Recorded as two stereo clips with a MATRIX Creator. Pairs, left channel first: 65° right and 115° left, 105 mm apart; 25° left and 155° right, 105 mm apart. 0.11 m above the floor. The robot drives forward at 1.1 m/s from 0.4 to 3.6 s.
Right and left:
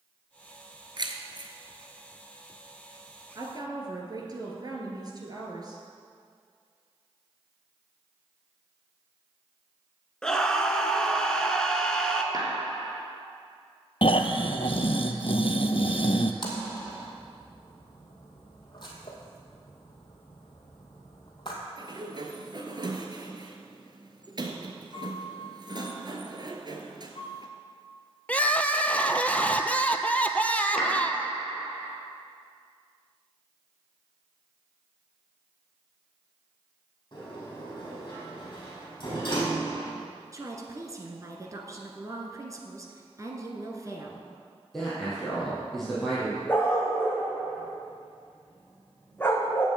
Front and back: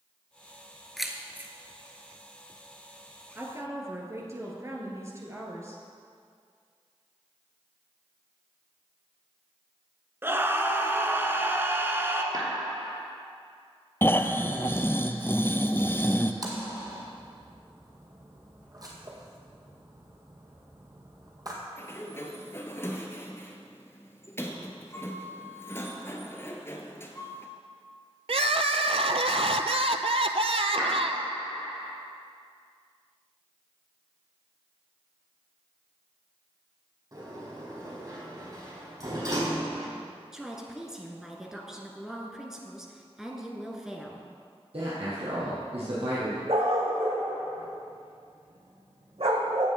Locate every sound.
1.0 s keys jangling: 110° left, 1.0 m; by 1.5 s 140° left, 1.3 m
3.3 s a woman speaking: 140° left, 1.9 m; by 5.8 s 150° left, 2 m
10.2 s a scream: 140° right, 1.1 m
12.3 s a clap: 155° left, 1.9 m
14.0 s snoring: 45° right, 0.6 m
16.4 s a splash: 105° right, 2 m
21.8 s a sliding door: 80° left, 1.1 m
28.3 s crying: 145° right, 0.5 m
30.8 s a clap: 155° right, 2.5 m
37.1 s a sliding door: 110° right, 4.5 m
40.3 s a woman speaking: 120° left, 1.5 m
44.7 s a man speaking: 155° right, 4 m
46.5 s a dog barking: 140° right, 2.5 m